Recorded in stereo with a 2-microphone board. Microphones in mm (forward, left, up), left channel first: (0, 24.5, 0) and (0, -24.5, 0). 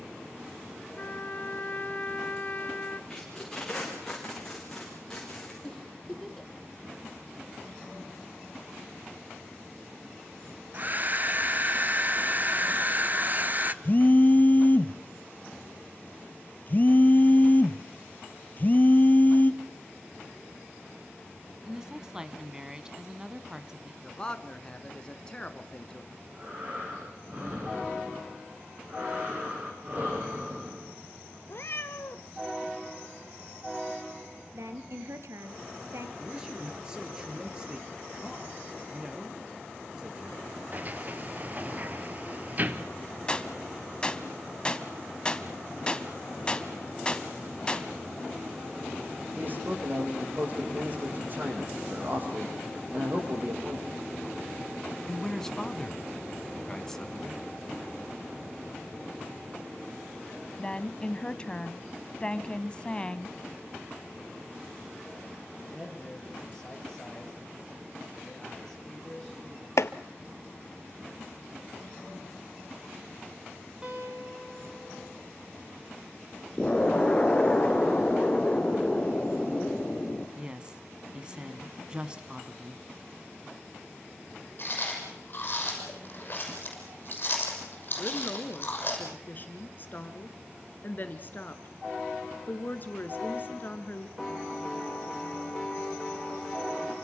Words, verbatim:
Life and marriage as another part of it. The Wagner habit is a terrible thing to Then, in her turn, Becky. I wish you were not so tremendously calm, you know? He spoke about me on posting transfers to China for Austria, and I hope we'll be appointed. And where's Father? He cried suddenly. Then, in her turn, Thankin sang. Ned moved from side to side, her eyes feverishly. Yes, he said, just audibly. Good Lord, said the fisherman, startled, and then he stopped. The words were as innocent on her lips.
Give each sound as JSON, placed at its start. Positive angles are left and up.
{"t": 1.0, "sound": "a trumpet", "side_deg": 35, "distance_m": 0.8}
{"t": 3.1, "sound": "tape being pulled", "side_deg": 10, "distance_m": 7.0}
{"t": 5.6, "sound": "a giggle", "side_deg": 5, "distance_m": 3.0}
{"t": 10.7, "sound": "a hair dryer", "side_deg": -35, "distance_m": 0.7}
{"t": 13.8, "sound": "a phone buzzing", "side_deg": 35, "distance_m": 0.9}
{"t": 21.6, "sound": "a woman speaking", "side_deg": -10, "distance_m": 1.4}
{"t": 24.0, "sound": "a man speaking", "side_deg": 20, "distance_m": 1.7}
{"t": 26.1, "sound": "breathing", "side_deg": -35, "distance_m": 7.5}
{"t": 31.5, "sound": "a cat meowing", "side_deg": 55, "distance_m": 1.1}
{"t": 34.5, "sound": "a woman speaking", "side_deg": -70, "distance_m": 3.0}
{"t": 36.2, "sound": "a man speaking", "side_deg": -15, "distance_m": 4.0}
{"t": 40.7, "sound": "a sliding door", "side_deg": -40, "distance_m": 1.0}
{"t": 43.3, "sound": "a gunshot", "side_deg": 20, "distance_m": 1.4}
{"t": 49.4, "sound": "a man speaking", "side_deg": -40, "distance_m": 8.0}
{"t": 55.1, "sound": "a man speaking", "side_deg": 10, "distance_m": 1.2}
{"t": 60.6, "sound": "a woman speaking", "side_deg": 20, "distance_m": 1.1}
{"t": 65.6, "sound": "a man speaking", "side_deg": 10, "distance_m": 5.5}
{"t": 69.8, "sound": "chopping", "side_deg": 80, "distance_m": 0.7}
{"t": 73.8, "sound": "a guitar", "side_deg": -20, "distance_m": 7.0}
{"t": 76.6, "sound": "an explosion", "side_deg": 15, "distance_m": 2.0}
{"t": 80.4, "sound": "a woman speaking", "side_deg": -20, "distance_m": 1.5}
{"t": 84.6, "sound": "chewing", "side_deg": 45, "distance_m": 6.5}
{"t": 88.0, "sound": "a woman speaking", "side_deg": 40, "distance_m": 2.5}
{"t": 94.2, "sound": "a piano", "side_deg": 0, "distance_m": 7.0}